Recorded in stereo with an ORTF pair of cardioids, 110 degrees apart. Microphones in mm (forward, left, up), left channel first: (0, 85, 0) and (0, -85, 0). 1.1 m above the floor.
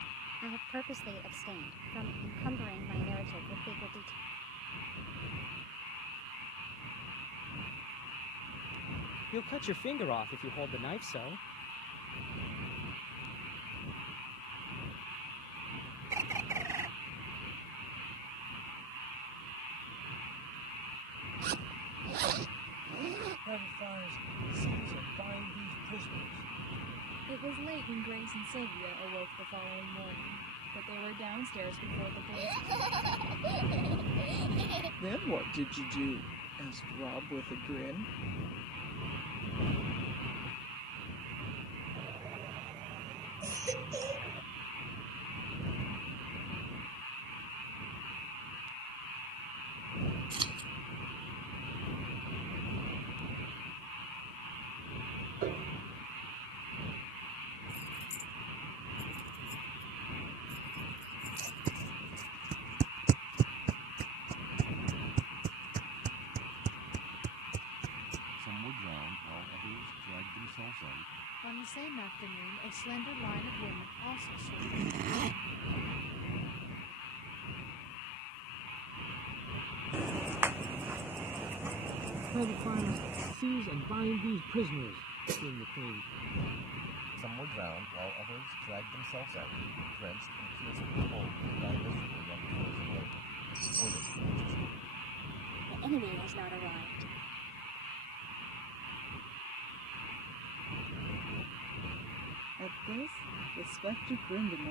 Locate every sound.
0.4 s a woman speaking: 10° right
9.3 s a man speaking: 40° left
16.1 s a bird: 15° right
21.4 s a zipper: 65° right
23.5 s a man speaking: 45° right
27.3 s a woman speaking: 50° right
32.3 s laughter: 35° right
35.0 s a woman speaking: 5° left
42.0 s breathing: 25° right
43.4 s a baby crying: 20° right
50.3 s scissors: 30° right
55.4 s a piano: 65° right
57.7 s keys jangling: 40° left
61.4 s tape being pulled: 45° right
68.4 s a man speaking: 65° right
71.4 s a woman speaking: 60° left
74.6 s a zipper: 55° right
79.9 s ticking: 15° right
82.3 s a man speaking: 25° right
85.3 s a snare drum: 60° right
87.2 s a man speaking: 15° right
93.5 s a chime: 30° right
95.7 s a woman speaking: 70° right
102.6 s a woman speaking: 35° right